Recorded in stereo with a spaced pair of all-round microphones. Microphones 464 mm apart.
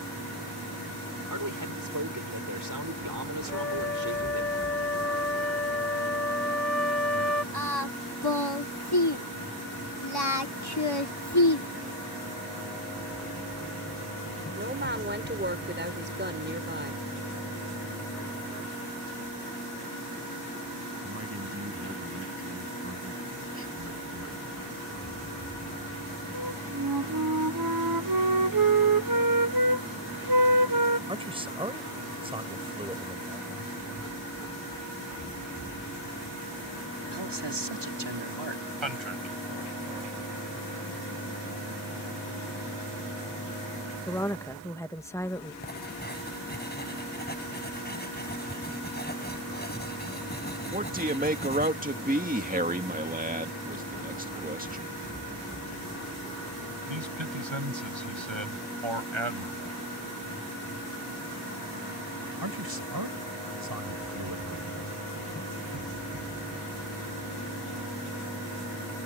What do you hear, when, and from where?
1.3 s a man speaking: 40° right (ahead or behind)
3.5 s a flute: 45° right (ahead or behind)
7.5 s singing: 55° left (ahead or behind)
14.6 s a woman speaking: 25° right (ahead or behind)
21.0 s a man speaking: 30° right (ahead or behind)
26.3 s a flute: 45° right (ahead or behind)
31.1 s a man speaking: 10° right (ahead or behind)
37.1 s a man speaking: 60° right (ahead or behind)
38.8 s a man speaking: 85° right
44.1 s a woman speaking: 5° left (ahead or behind)
45.6 s writing: 20° left (ahead or behind)
50.7 s a man speaking: 20° right (ahead or behind)
56.9 s a man speaking: 75° right (ahead or behind)
62.4 s a man speaking: 50° right (ahead or behind)